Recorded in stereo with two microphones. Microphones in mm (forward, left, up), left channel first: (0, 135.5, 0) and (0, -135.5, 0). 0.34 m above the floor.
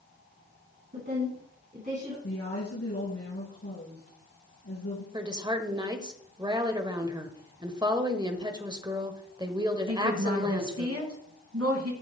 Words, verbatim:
But then they should... The eyes of the old man were closed. As the... Her disheartened knights rallied around her, and following the impetuous girl, they wielded axe and lance. He could neither see it, nor he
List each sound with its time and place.
0.9 s a woman speaking: 45° right (ahead or behind), 3.5 m; by 2.1 s 25° right (ahead or behind), 3.5 m
2.2 s a woman speaking: 55° left (ahead or behind), 4 m
5.1 s a woman speaking: 15° right (ahead or behind), 1.1 m
9.9 s a woman speaking: 60° right (ahead or behind), 3 m